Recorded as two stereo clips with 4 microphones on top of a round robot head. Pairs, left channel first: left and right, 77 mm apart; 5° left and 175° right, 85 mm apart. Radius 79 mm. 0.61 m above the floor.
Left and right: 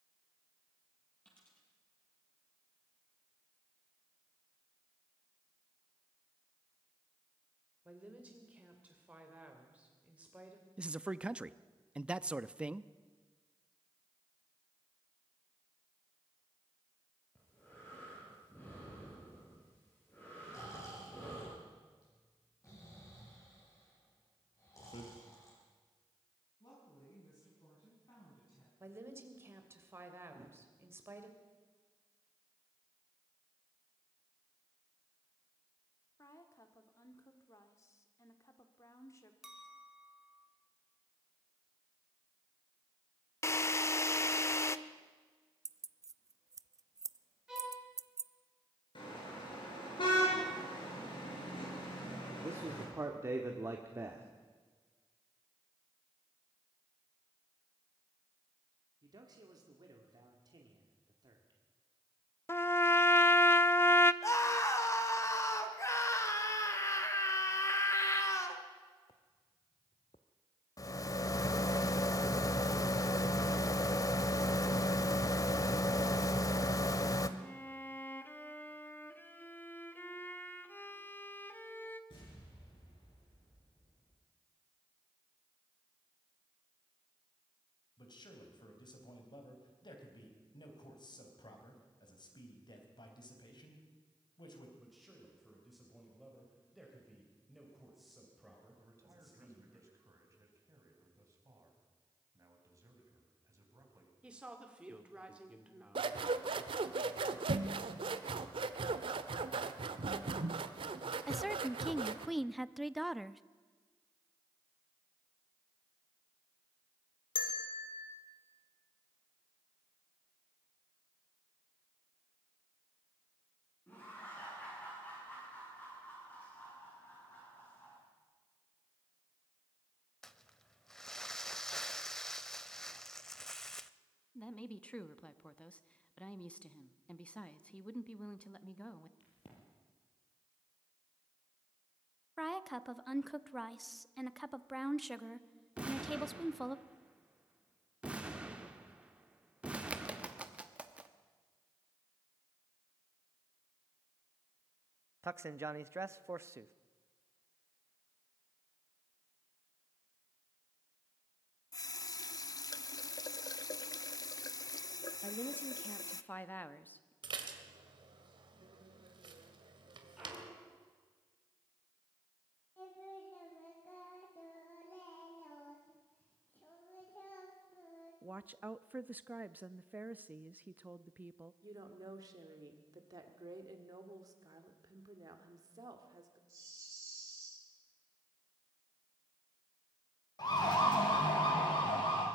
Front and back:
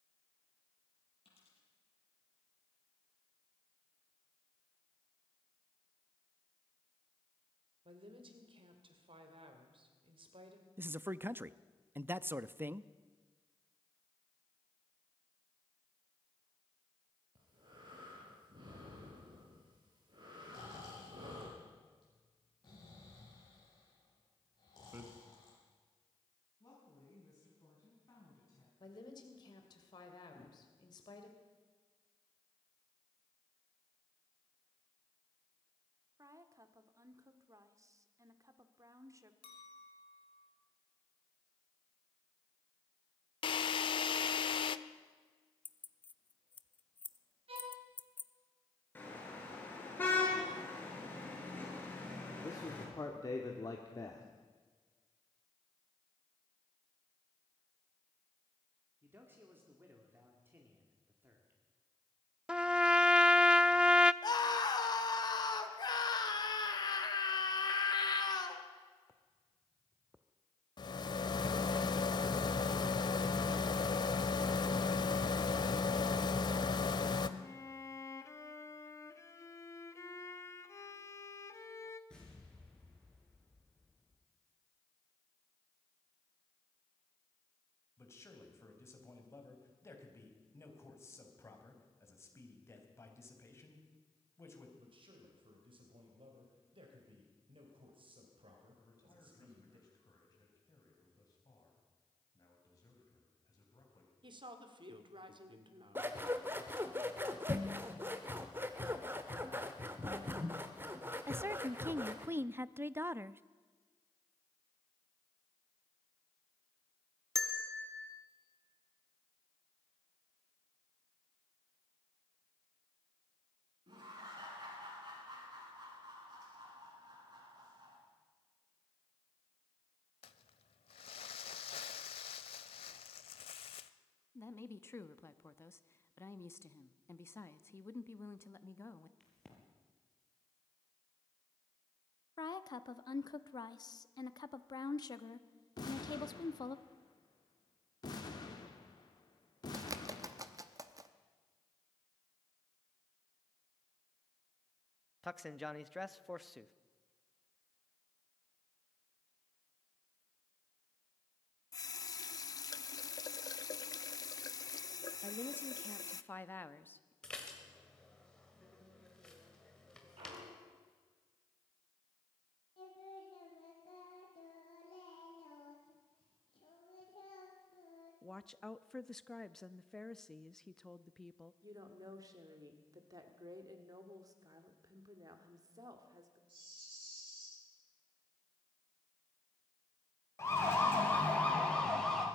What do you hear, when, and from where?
1.2 s a dropped coin: 15° left, 7.5 m
7.8 s a woman speaking: 165° right, 3 m
10.8 s a man speaking: 150° right, 0.5 m
17.4 s breathing: 155° left, 6 m
20.5 s snoring: 40° left, 9.5 m
24.9 s hammering: 125° left, 2.5 m
26.6 s a woman speaking: 55° left, 5.5 m
28.8 s a woman speaking: 30° right, 2.5 m
30.3 s a whoosh: 35° right, 3 m
36.2 s a woman speaking: 140° left, 1.6 m
39.4 s a clink: 5° right, 3.5 m
43.4 s a drill: 35° left, 0.7 m
45.6 s keys jangling: 55° right, 0.6 m
47.5 s a violin: 175° right, 4 m
49.0 s a car horn: 75° left, 6 m
52.4 s a man speaking: 40° right, 1.7 m
59.0 s a man speaking: 110° right, 2 m
62.5 s a trumpet: 115° left, 0.6 m
64.2 s a scream: 40° left, 3 m
69.1 s footsteps: 65° left, 2.0 m; by 70.3 s 120° left, 1.3 m
70.8 s a rattle: 45° left, 1.0 m
77.4 s a violin: 40° left, 1.4 m
82.1 s an explosion: 90° left, 8.5 m
88.0 s a man speaking: 65° left, 4 m
94.8 s a man speaking: straight behind, 4 m
98.8 s a man speaking: 40° right, 5 m
104.2 s a woman speaking: 165° right, 2 m
106.0 s scissors: 100° right, 0.9 m
111.3 s a woman speaking: straight behind, 0.6 m
117.3 s a bell: 95° left, 2 m
123.9 s laughter: 160° left, 10 m
130.2 s crumpling: 5° left, 0.5 m
134.3 s a woman speaking: 30° left, 1.0 m
139.2 s a crack: 90° left, 4.5 m
142.4 s a woman speaking: straight ahead, 0.9 m
145.8 s an explosion: 20° right, 2 m
149.7 s a bird: 160° right, 1.1 m
155.2 s a man speaking: 85° right, 0.6 m
161.7 s a running tap: 50° left, 0.6 m
165.2 s a woman speaking: 50° left, 0.9 m
167.2 s dishes clattering: 75° right, 2 m
170.2 s a clunk: 175° right, 6.5 m
172.8 s singing: 25° left, 4.5 m
178.2 s a woman speaking: 65° right, 0.6 m
181.6 s a woman speaking: 130° right, 2 m
186.5 s a rattle: 145° right, 7.5 m
190.4 s a siren: 65° left, 4.5 m; by 192.2 s 95° left, 5 m